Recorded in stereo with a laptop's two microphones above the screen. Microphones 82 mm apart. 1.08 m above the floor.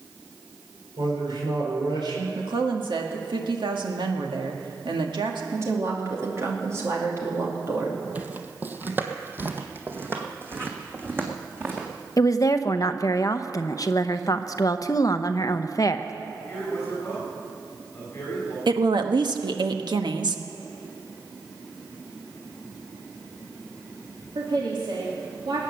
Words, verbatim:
Well, there's not a Russian. McClellan said that fifty thousand men were there, and that Jackson Hunter walked with a drunken swagger to the locked door. It was therefore not very often that she let her thoughts dwell too long on her own affair. It will at least be eight guineas. For pity's sake, why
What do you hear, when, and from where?
1.0 s a man speaking: 75° right (ahead or behind), 4.5 m
2.4 s a woman speaking: 80° right, 1.9 m
5.5 s a woman speaking: 35° right (ahead or behind), 2.5 m
8.2 s footsteps: 25° right (ahead or behind), 1.2 m
12.2 s a woman speaking: 50° left (ahead or behind), 0.7 m
16.5 s a man speaking: 30° left (ahead or behind), 7 m
18.7 s a woman speaking: 70° right (ahead or behind), 1.2 m
24.4 s a woman speaking: 75° right (ahead or behind), 2.5 m